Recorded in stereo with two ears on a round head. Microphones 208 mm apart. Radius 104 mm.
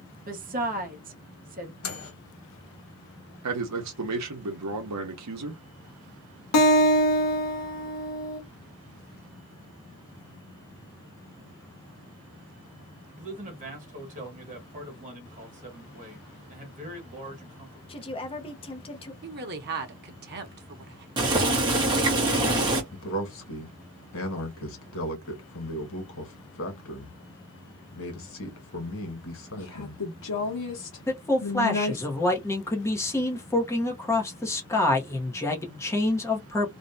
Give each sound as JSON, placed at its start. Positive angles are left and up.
{"t": 0.3, "sound": "a woman speaking", "side_deg": -40, "distance_m": 0.8}
{"t": 1.8, "sound": "a microwave", "side_deg": 70, "distance_m": 1.3}
{"t": 3.4, "sound": "a man speaking", "side_deg": -80, "distance_m": 0.7}
{"t": 6.5, "sound": "a guitar", "side_deg": 85, "distance_m": 1.0}
{"t": 13.2, "sound": "a man speaking", "side_deg": -35, "distance_m": 1.4}
{"t": 17.9, "sound": "a woman speaking", "side_deg": 25, "distance_m": 0.7}
{"t": 19.2, "sound": "a woman speaking", "side_deg": -45, "distance_m": 0.8}
{"t": 21.2, "sound": "boiling", "side_deg": -20, "distance_m": 1.0}
{"t": 22.9, "sound": "a man speaking", "side_deg": 60, "distance_m": 1.3}
{"t": 29.6, "sound": "a woman speaking", "side_deg": 80, "distance_m": 0.9}
{"t": 31.1, "sound": "a man speaking", "side_deg": 10, "distance_m": 0.7}